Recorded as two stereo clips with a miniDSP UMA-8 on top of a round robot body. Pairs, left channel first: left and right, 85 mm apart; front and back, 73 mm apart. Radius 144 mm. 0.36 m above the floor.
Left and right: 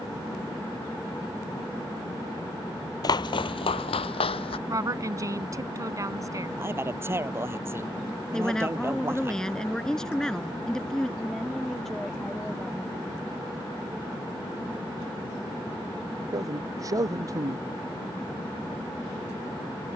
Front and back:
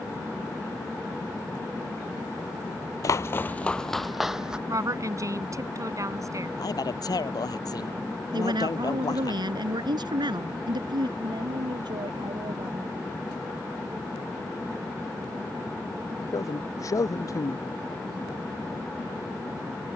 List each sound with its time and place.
3.0 s footsteps: 45° left; by 4.6 s 100° left
4.7 s a woman speaking: 140° right
6.6 s a man speaking: 25° right
8.3 s a woman speaking: 175° left
11.2 s a woman speaking: straight behind
16.3 s a man speaking: 40° right